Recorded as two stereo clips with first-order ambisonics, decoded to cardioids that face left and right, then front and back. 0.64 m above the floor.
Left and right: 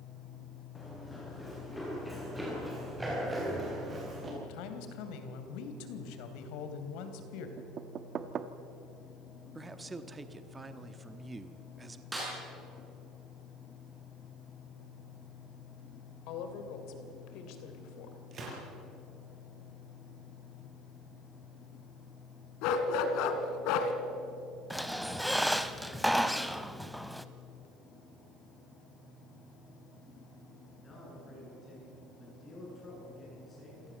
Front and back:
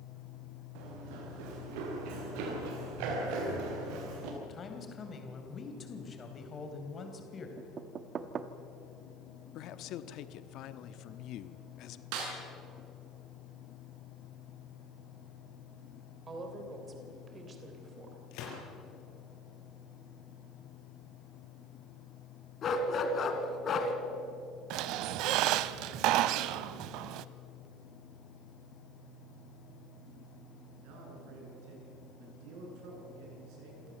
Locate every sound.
0.8 s running footsteps: 165° left, 5 m; by 4.3 s 160° right, 5.5 m
4.4 s a man speaking: 70° left, 3 m
7.6 s knocking: 135° right, 0.9 m
9.6 s a man speaking: 15° right, 0.9 m
12.1 s a snare drum: 175° right, 5.5 m
16.3 s a woman speaking: 115° left, 3 m
18.3 s a gunshot: 30° right, 6 m
22.6 s a dog barking: 65° left, 2.0 m
24.7 s a squeak: straight behind, 0.7 m
30.8 s a man speaking: 165° left, 8.5 m